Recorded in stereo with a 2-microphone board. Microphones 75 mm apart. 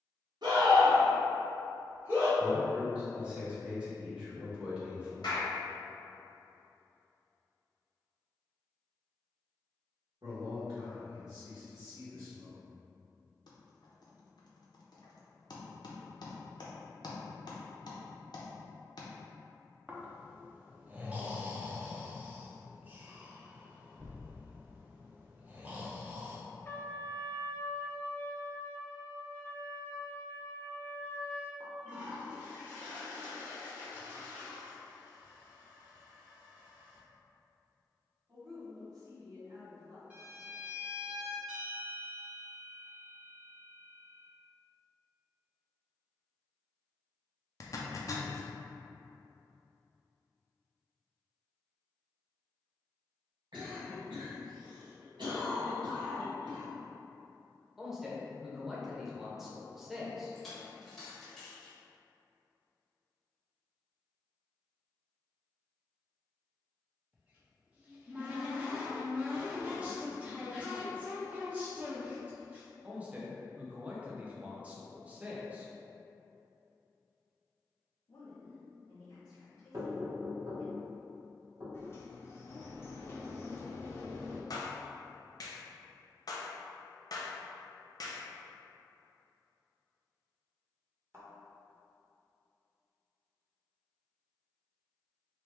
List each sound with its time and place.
0.4 s a scream: 70° right (ahead or behind), 1.5 m; by 2.3 s 20° right (ahead or behind), 1.1 m
2.4 s a man speaking: 15° right (ahead or behind), 1.6 m
5.2 s a clap: 75° left (ahead or behind), 1.1 m
10.2 s a man speaking: 65° right (ahead or behind), 1.5 m
13.5 s typing on a keyboard: 65° left (ahead or behind), 0.7 m
19.9 s snoring: 20° right (ahead or behind), 0.6 m
26.6 s a trumpet: 30° left (ahead or behind), 0.5 m
31.6 s a toilet flushing: 25° right (ahead or behind), 1.2 m
38.3 s a woman speaking: 50° right (ahead or behind), 1.9 m
40.1 s a violin: 30° right (ahead or behind), 1.3 m
41.5 s a bell: 10° right (ahead or behind), 1.3 m
47.6 s a zipper: 45° left (ahead or behind), 0.5 m
53.5 s a cough: 75° right (ahead or behind), 1.5 m
57.8 s a man speaking: 5° right (ahead or behind), 0.7 m
60.4 s a dropped coin: 5° left (ahead or behind), 1.2 m
67.1 s a cupboard door: 15° right (ahead or behind), 0.8 m
72.8 s a man speaking: 15° right (ahead or behind), 0.8 m
78.1 s a woman speaking: 50° left (ahead or behind), 1.2 m
79.7 s knocking: 55° right (ahead or behind), 2.0 m
81.7 s a sliding door: 35° left (ahead or behind), 0.6 m
84.5 s a clap: 55° left (ahead or behind), 0.6 m
91.1 s a thud: 35° right (ahead or behind), 1.2 m